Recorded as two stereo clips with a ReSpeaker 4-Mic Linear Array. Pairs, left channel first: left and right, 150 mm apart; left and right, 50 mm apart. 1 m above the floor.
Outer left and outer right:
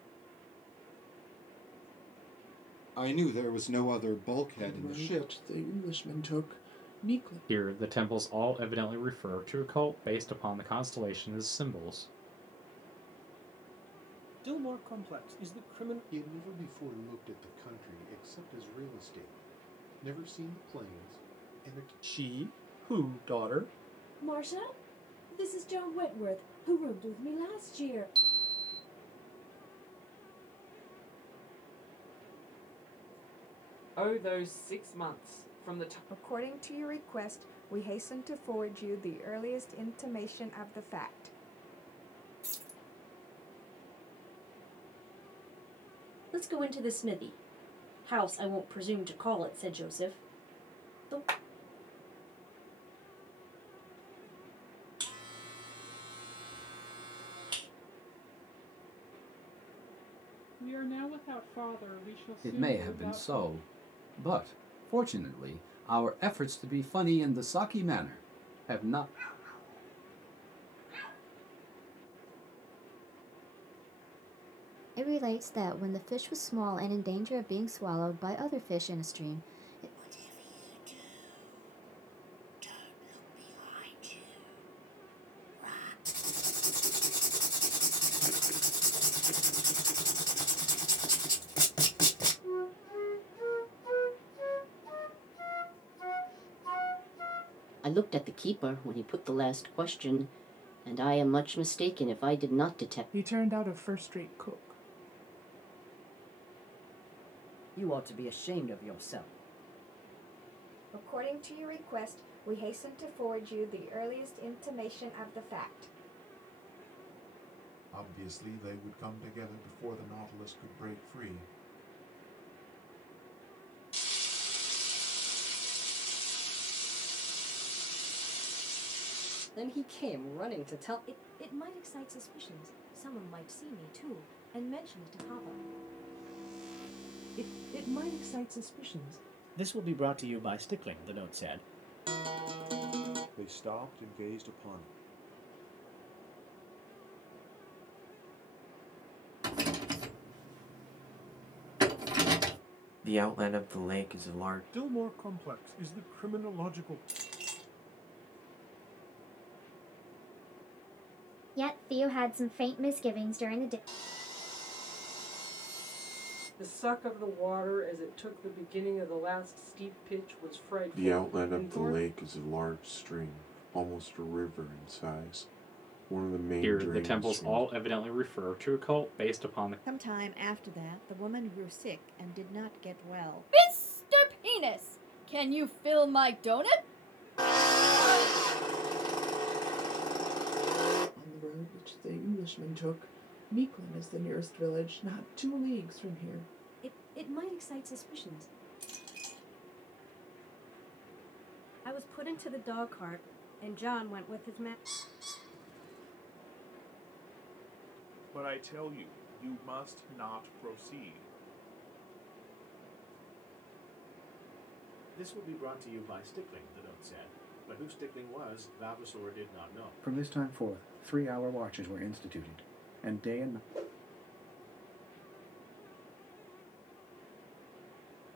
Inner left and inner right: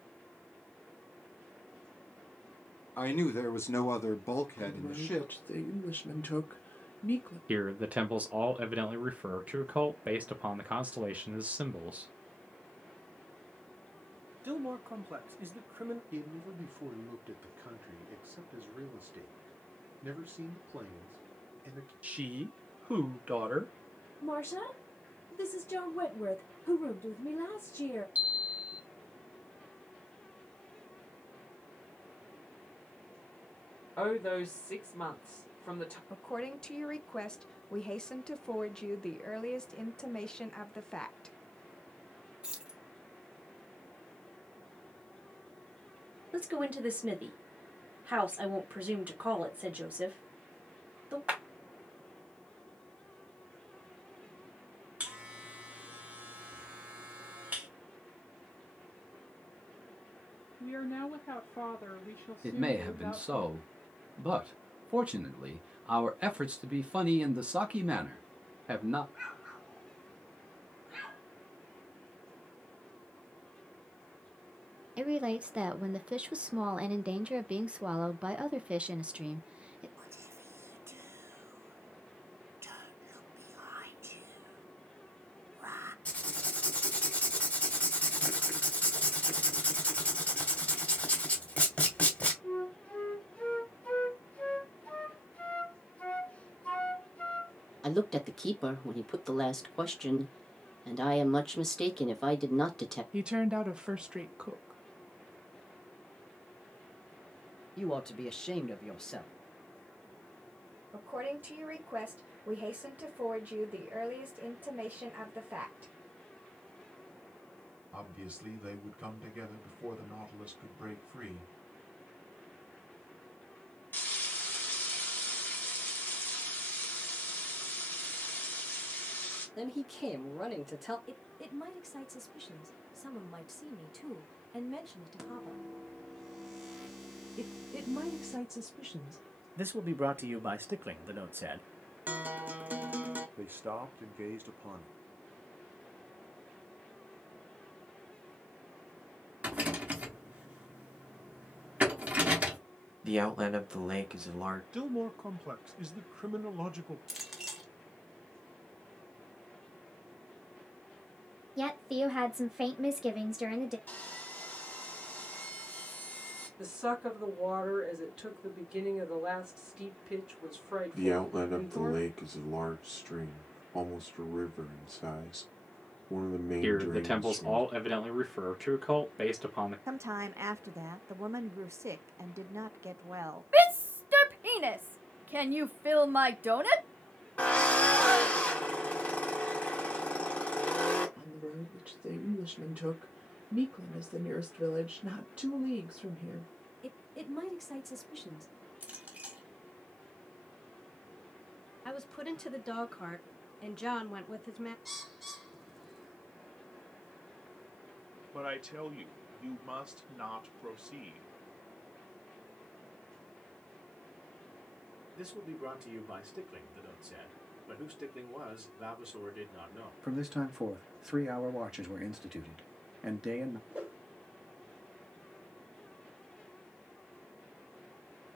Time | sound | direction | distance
3.0 | a man speaking | 45° left (ahead or behind) | 1.0 m
4.6 | a woman speaking | 40° left (ahead or behind) | 1.1 m
7.5 | a man speaking | 30° right (ahead or behind) | 0.6 m
14.4 | a man speaking | 45° right (ahead or behind) | 0.9 m
16.1 | a man speaking | 40° right (ahead or behind) | 1.0 m
22.0 | a woman speaking | 30° right (ahead or behind) | 0.9 m
24.2 | a woman speaking | 50° left (ahead or behind) | 0.9 m
28.1 | a chime | 35° right (ahead or behind) | 0.8 m
34.0 | a woman speaking | 35° left (ahead or behind) | 1.3 m
36.1 | a woman speaking | 15° left (ahead or behind) | 0.6 m
42.4 | keys jangling | 20° right (ahead or behind) | 1.3 m
46.3 | a woman speaking | 35° right (ahead or behind) | 1.2 m
51.3 | a clap | 25° right (ahead or behind) | 1.9 m
55.0 | a buzzer | 35° right (ahead or behind) | 1.4 m
60.6 | a woman speaking | 55° left (ahead or behind) | 0.7 m
62.4 | a man speaking | 25° right (ahead or behind) | 0.9 m
69.1 | an explosion | 10° right (ahead or behind) | 1.5 m
75.0 | a woman speaking | 25° right (ahead or behind) | 0.5 m
80.0 | whispering | 60° right (ahead or behind) | 0.6 m
86.0 | writing | 30° left (ahead or behind) | 1.7 m
92.4 | a flute | 25° left (ahead or behind) | 0.5 m
97.8 | a woman speaking | 5° left (ahead or behind) | 1.3 m
103.1 | a woman speaking | 20° right (ahead or behind) | 0.8 m
107.8 | a man speaking | 15° left (ahead or behind) | 0.8 m
110.9 | a woman speaking | 35° right (ahead or behind) | 1.4 m
117.9 | a man speaking | 25° right (ahead or behind) | 2 m
123.9 | frying | 40° left (ahead or behind) | 1.4 m
129.6 | a man speaking | 5° right (ahead or behind) | 1.4 m
131.1 | a woman speaking | 5° left (ahead or behind) | 1.2 m
135.2 | a microwave | 5° right (ahead or behind) | 1.4 m
137.4 | a woman speaking | 10° right (ahead or behind) | 0.7 m
139.6 | a man speaking | 50° right (ahead or behind) | 0.7 m
142.1 | a guitar | 35° right (ahead or behind) | 0.5 m
143.4 | a man speaking | 45° right (ahead or behind) | 0.8 m
149.4 | a rattle | 30° right (ahead or behind) | 1.2 m
153.0 | a man speaking | 15° right (ahead or behind) | 0.9 m
154.7 | a man speaking | 15° right (ahead or behind) | 0.7 m
157.1 | a clink | 5° right (ahead or behind) | 1.3 m
161.6 | a woman speaking | 5° right (ahead or behind) | 1.3 m
163.9 | sawing | 35° left (ahead or behind) | 1.6 m
166.6 | a woman speaking | 10° right (ahead or behind) | 2 m
170.9 | a man speaking | 5° left (ahead or behind) | 1.2 m
176.6 | a man speaking | centre (ahead or behind) | 1.3 m
179.9 | a woman speaking | 75° right (ahead or behind) | 0.6 m
183.5 | a shout | 45° right (ahead or behind) | 0.6 m
187.4 | a drill | 30° left (ahead or behind) | 2 m
191.2 | a woman speaking | 25° right (ahead or behind) | 1.7 m
196.8 | a woman speaking | centre (ahead or behind) | 1.2 m
198.8 | a clink | 35° right (ahead or behind) | 1.7 m
201.8 | a woman speaking | 15° left (ahead or behind) | 0.7 m
204.8 | a bird | centre (ahead or behind) | 0.9 m
208.3 | a woman speaking | 15° right (ahead or behind) | 0.9 m
215.2 | a man speaking | 20° right (ahead or behind) | 1.5 m
220.0 | a man speaking | 10° right (ahead or behind) | 1.4 m
223.7 | a whoosh | 25° right (ahead or behind) | 1.7 m